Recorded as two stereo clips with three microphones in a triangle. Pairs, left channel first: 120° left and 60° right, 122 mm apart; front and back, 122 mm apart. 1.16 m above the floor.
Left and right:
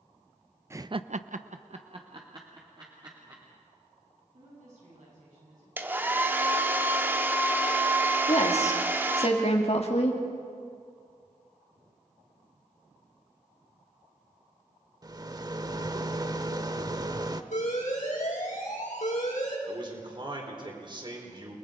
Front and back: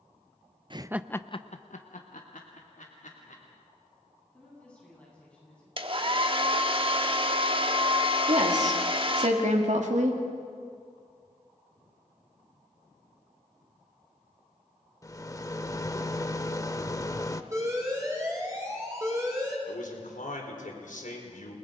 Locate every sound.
0.7 s laughter: 130° right, 0.8 m; by 3.4 s straight ahead, 3.5 m
4.3 s a woman speaking: 80° right, 10 m
5.8 s a hair dryer: 135° right, 1.3 m
8.3 s a woman speaking: 155° left, 2.5 m
15.0 s a rattle: 40° right, 0.9 m
17.5 s an alarm: 115° left, 5.5 m
19.7 s a man speaking: 5° right, 4 m